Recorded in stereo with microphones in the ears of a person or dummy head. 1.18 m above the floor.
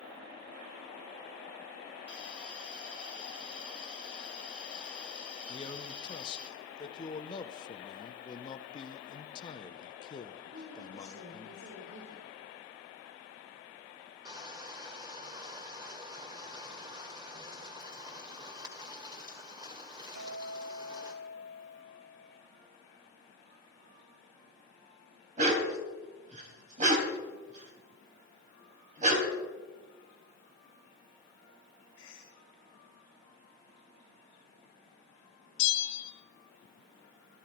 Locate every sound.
2.1 s a hiss: 5° right (ahead or behind), 3 m
5.5 s a man speaking: 25° left (ahead or behind), 0.8 m
10.5 s a woman speaking: 70° right (ahead or behind), 3.5 m
14.2 s crushing: 25° right (ahead or behind), 2 m
20.1 s a guitar: 80° right, 8.5 m
25.4 s a dog barking: 45° right (ahead or behind), 3 m
32.0 s a cough: 30° left (ahead or behind), 6 m
35.6 s a bell: 65° left (ahead or behind), 1.0 m